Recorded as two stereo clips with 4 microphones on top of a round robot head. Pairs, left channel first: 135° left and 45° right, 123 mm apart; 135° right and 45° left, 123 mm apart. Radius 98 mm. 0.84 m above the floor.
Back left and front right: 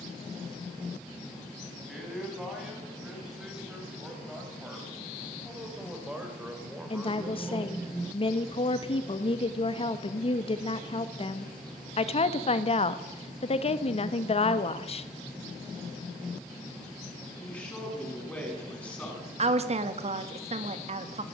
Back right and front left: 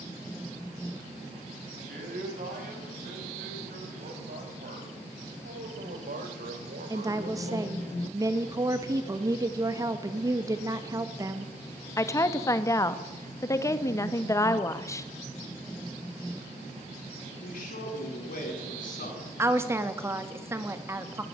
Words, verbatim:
And I will say, many poor people needed your help and you did not help them. I tried to find out, but they gave me nothing but eyewash. Our Santa Claus is somewhat out of pocket.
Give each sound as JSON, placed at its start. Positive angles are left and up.
{"t": 1.9, "sound": "a man speaking", "azimuth_deg": 40, "distance_m": 7.0}
{"t": 6.9, "sound": "a woman speaking", "azimuth_deg": 105, "distance_m": 1.5}
{"t": 12.0, "sound": "a woman speaking", "azimuth_deg": 165, "distance_m": 1.4}
{"t": 17.4, "sound": "a man speaking", "azimuth_deg": -145, "distance_m": 8.0}
{"t": 19.4, "sound": "a woman speaking", "azimuth_deg": -25, "distance_m": 1.9}